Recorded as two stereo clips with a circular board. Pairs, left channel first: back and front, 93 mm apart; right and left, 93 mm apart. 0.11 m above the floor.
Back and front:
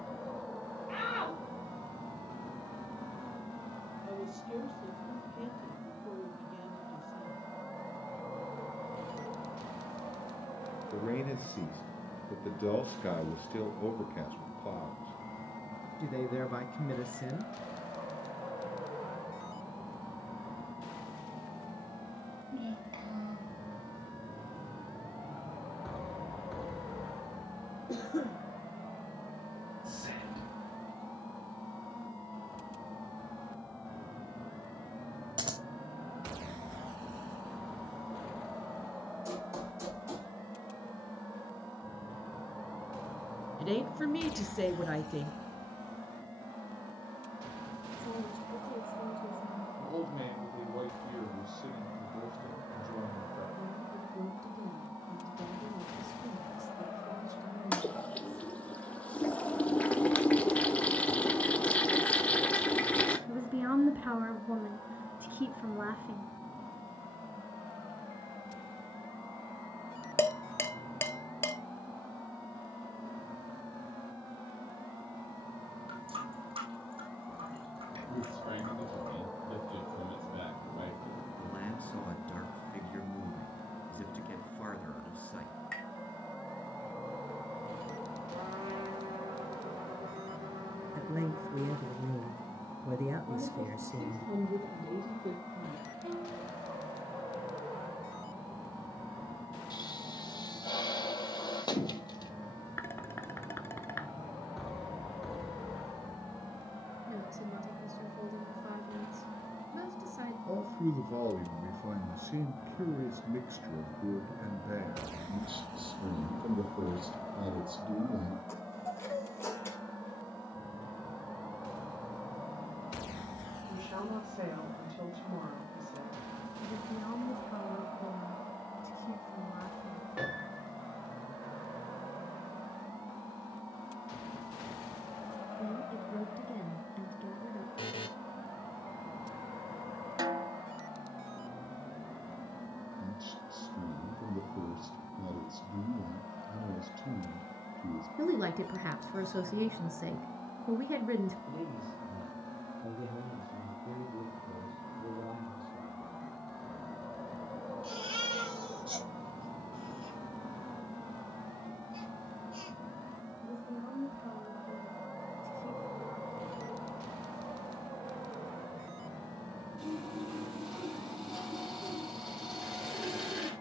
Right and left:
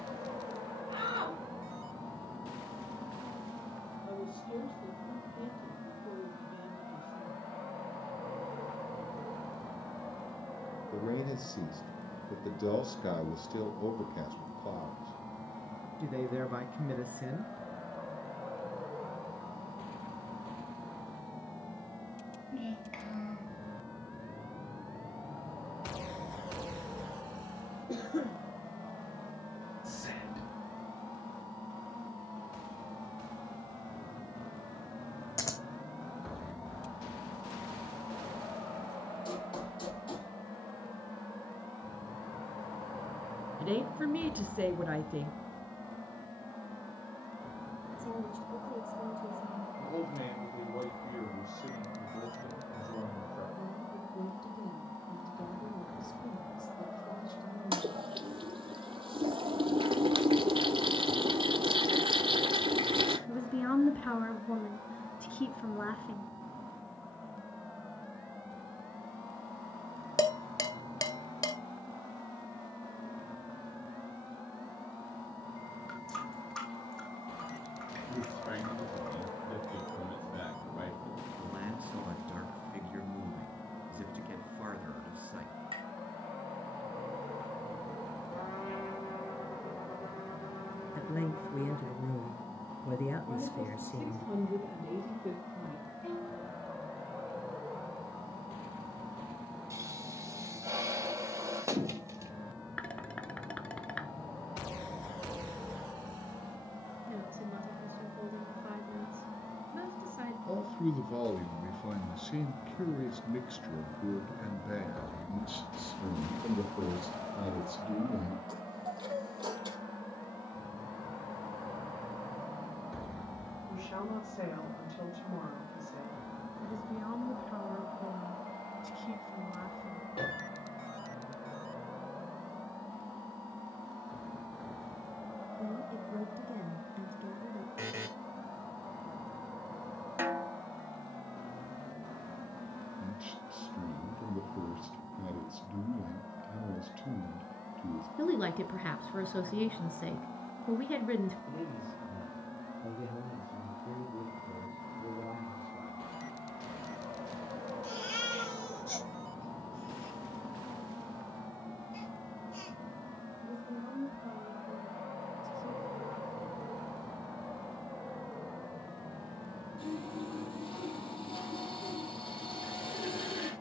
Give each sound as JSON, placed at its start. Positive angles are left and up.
{"t": 0.9, "sound": "a shout", "azimuth_deg": 95, "distance_m": 3.0}
{"t": 4.0, "sound": "a woman speaking", "azimuth_deg": -85, "distance_m": 3.5}
{"t": 10.9, "sound": "a man speaking", "azimuth_deg": -115, "distance_m": 1.8}
{"t": 16.0, "sound": "a man speaking", "azimuth_deg": 125, "distance_m": 1.2}
{"t": 22.5, "sound": "a child speaking", "azimuth_deg": -10, "distance_m": 1.8}
{"t": 27.9, "sound": "a cough", "azimuth_deg": -135, "distance_m": 3.5}
{"t": 29.8, "sound": "whispering", "azimuth_deg": -40, "distance_m": 8.5}
{"t": 35.4, "sound": "scissors", "azimuth_deg": -35, "distance_m": 1.3}
{"t": 39.2, "sound": "running footsteps", "azimuth_deg": -60, "distance_m": 6.0}
{"t": 43.6, "sound": "a woman speaking", "azimuth_deg": 90, "distance_m": 1.0}
{"t": 48.0, "sound": "a woman speaking", "azimuth_deg": 170, "distance_m": 3.5}
{"t": 49.8, "sound": "a man speaking", "azimuth_deg": -40, "distance_m": 3.5}
{"t": 53.6, "sound": "a woman speaking", "azimuth_deg": -55, "distance_m": 4.5}
{"t": 57.7, "sound": "a toilet flushing", "azimuth_deg": 105, "distance_m": 0.7}
{"t": 63.3, "sound": "a woman speaking", "azimuth_deg": -35, "distance_m": 1.1}
{"t": 70.2, "sound": "dishes clattering", "azimuth_deg": -125, "distance_m": 1.3}
{"t": 75.9, "sound": "a running tap", "azimuth_deg": -5, "distance_m": 3.5}
{"t": 78.1, "sound": "a man speaking", "azimuth_deg": -20, "distance_m": 8.0}
{"t": 81.4, "sound": "a man speaking", "azimuth_deg": 135, "distance_m": 1.6}
{"t": 85.7, "sound": "tapping", "azimuth_deg": 100, "distance_m": 2.0}
{"t": 88.3, "sound": "a trumpet", "azimuth_deg": -40, "distance_m": 5.5}
{"t": 91.0, "sound": "a man speaking", "azimuth_deg": -40, "distance_m": 1.3}
{"t": 93.3, "sound": "a woman speaking", "azimuth_deg": 10, "distance_m": 3.0}
{"t": 96.0, "sound": "a violin", "azimuth_deg": -25, "distance_m": 4.5}
{"t": 99.7, "sound": "a pop", "azimuth_deg": 145, "distance_m": 1.2}
{"t": 102.8, "sound": "dishes clattering", "azimuth_deg": -155, "distance_m": 0.8}
{"t": 107.1, "sound": "a woman speaking", "azimuth_deg": 35, "distance_m": 1.7}
{"t": 110.5, "sound": "a man speaking", "azimuth_deg": -10, "distance_m": 1.3}
{"t": 115.3, "sound": "a man speaking", "azimuth_deg": -5, "distance_m": 3.5}
{"t": 118.5, "sound": "a chime", "azimuth_deg": 120, "distance_m": 3.0}
{"t": 123.7, "sound": "a woman speaking", "azimuth_deg": -40, "distance_m": 6.5}
{"t": 126.6, "sound": "a woman speaking", "azimuth_deg": 180, "distance_m": 1.1}
{"t": 130.2, "sound": "a piano", "azimuth_deg": -75, "distance_m": 5.5}
{"t": 135.6, "sound": "a woman speaking", "azimuth_deg": 125, "distance_m": 1.2}
{"t": 137.8, "sound": "a buzzer", "azimuth_deg": 155, "distance_m": 1.4}
{"t": 140.2, "sound": "a snare drum", "azimuth_deg": 30, "distance_m": 0.6}
{"t": 143.0, "sound": "a man speaking", "azimuth_deg": 15, "distance_m": 2.0}
{"t": 148.2, "sound": "a woman speaking", "azimuth_deg": -30, "distance_m": 1.4}
{"t": 151.5, "sound": "a man speaking", "azimuth_deg": -30, "distance_m": 3.5}
{"t": 157.8, "sound": "a baby crying", "azimuth_deg": -25, "distance_m": 7.0}
{"t": 163.4, "sound": "a woman speaking", "azimuth_deg": 55, "distance_m": 2.5}
{"t": 169.8, "sound": "sawing", "azimuth_deg": -85, "distance_m": 5.0}